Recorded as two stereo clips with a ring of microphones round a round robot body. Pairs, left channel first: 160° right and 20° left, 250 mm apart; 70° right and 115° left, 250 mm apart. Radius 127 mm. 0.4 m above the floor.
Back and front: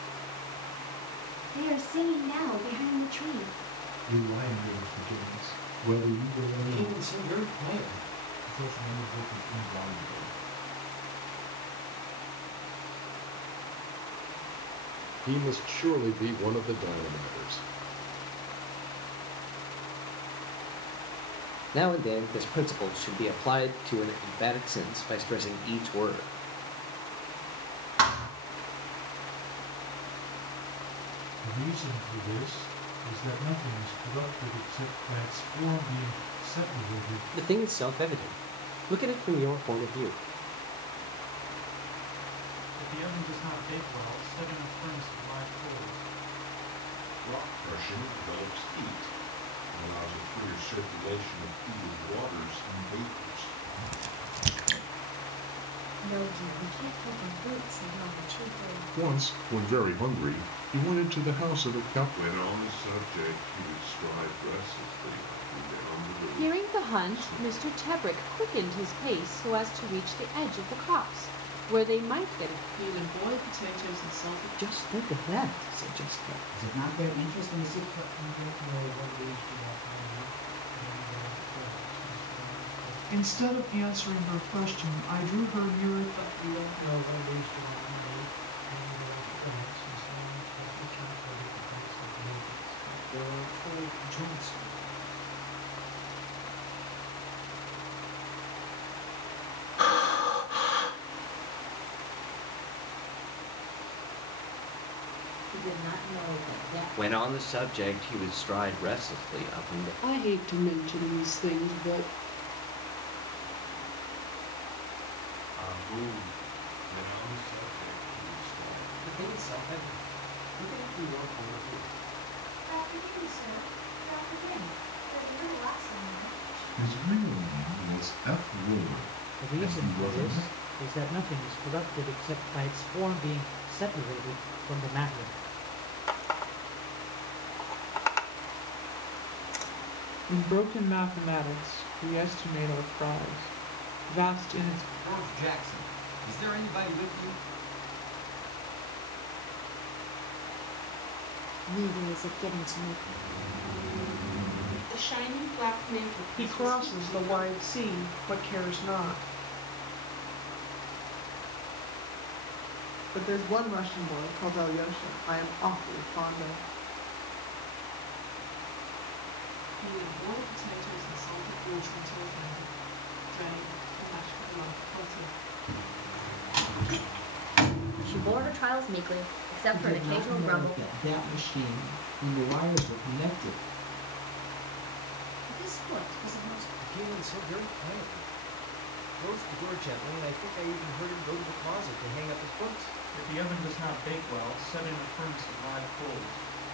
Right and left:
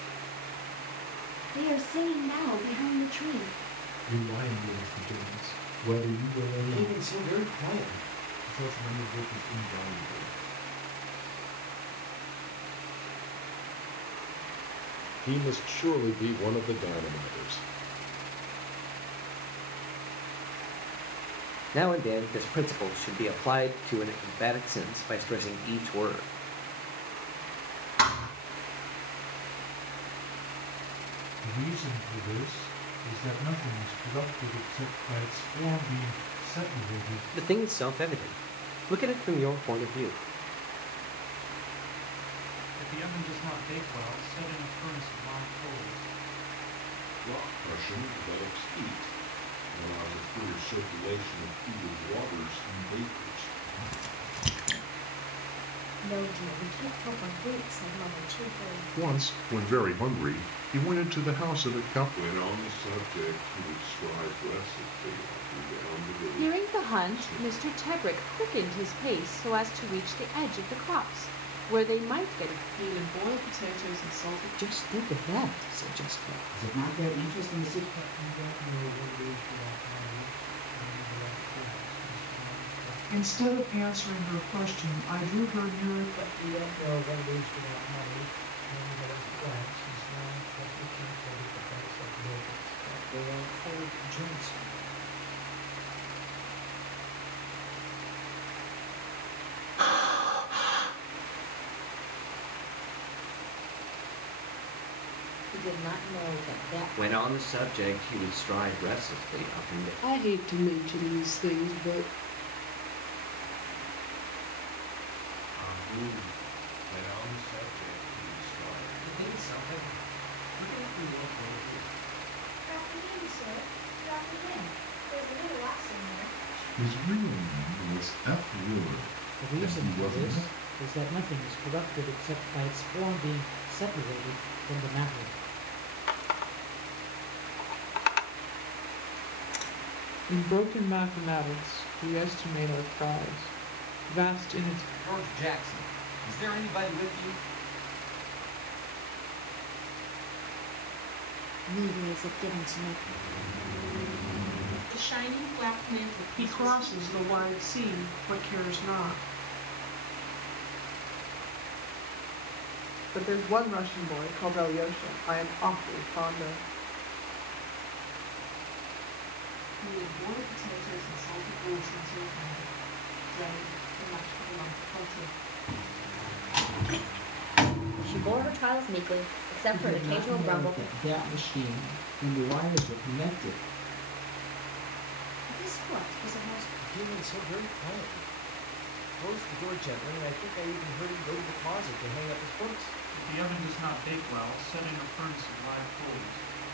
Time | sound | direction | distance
1.5 | a woman speaking | 55° left | 4 m
4.1 | a man speaking | 30° left | 5 m
6.6 | a man speaking | 50° left | 5 m
8.5 | a man speaking | 15° right | 1.6 m
15.3 | a man speaking | 15° right | 1.0 m
21.7 | a man speaking | 135° right | 0.9 m
28.0 | a thud | 60° left | 1.8 m
31.4 | a man speaking | 15° left | 3 m
37.3 | a man speaking | 35° left | 0.8 m
42.8 | a man speaking | 25° left | 3 m
47.2 | a man speaking | 50° left | 6 m
53.7 | a crack | 25° left | 0.5 m
56.0 | a woman speaking | 40° left | 2.0 m
59.0 | a man speaking | 30° left | 1.0 m
62.2 | a man speaking | 40° left | 5.5 m
66.4 | a woman speaking | 65° left | 0.9 m
72.7 | a woman speaking | 55° left | 2.5 m
74.6 | a man speaking | 95° left | 0.9 m
76.5 | a man speaking | 20° left | 4 m
78.0 | a man speaking | 65° left | 2.5 m
83.1 | a woman speaking | 25° left | 4 m
86.2 | a man speaking | 35° left | 6 m
93.1 | a man speaking | 160° left | 1.4 m
99.8 | breathing | 160° left | 1.5 m
105.5 | a woman speaking | 20° left | 1.7 m
107.0 | a man speaking | 115° left | 1.1 m
110.0 | a woman speaking | 110° right | 0.9 m
115.6 | a man speaking | 120° left | 2.5 m
116.9 | a man speaking | 50° left | 6 m
119.0 | a man speaking | 95° left | 2.5 m
122.7 | a woman speaking | 30° left | 5.5 m
126.8 | a man speaking | 65° left | 4 m
129.4 | a man speaking | 100° left | 1.0 m
136.1 | a running tap | 85° right | 0.6 m
140.3 | a woman speaking | 115° right | 1.0 m
145.0 | a man speaking | 20° left | 3.5 m
151.7 | a woman speaking | 135° left | 1.1 m
153.1 | a sliding door | 40° left | 4.5 m
154.9 | a woman speaking | 135° left | 2.5 m
156.4 | a woman speaking | 120° left | 2.5 m
163.2 | a woman speaking | 130° right | 1.3 m
169.8 | a woman speaking | 15° left | 3.5 m
175.7 | a door slam | 25° left | 2.5 m
178.0 | a woman speaking | 50° left | 1.4 m
179.7 | a woman speaking | 45° left | 5 m
182.5 | a crack | 105° right | 0.7 m
185.5 | a woman speaking | 60° left | 2 m
186.8 | a man speaking | 5° right | 1.6 m
193.1 | a man speaking | 135° left | 2.5 m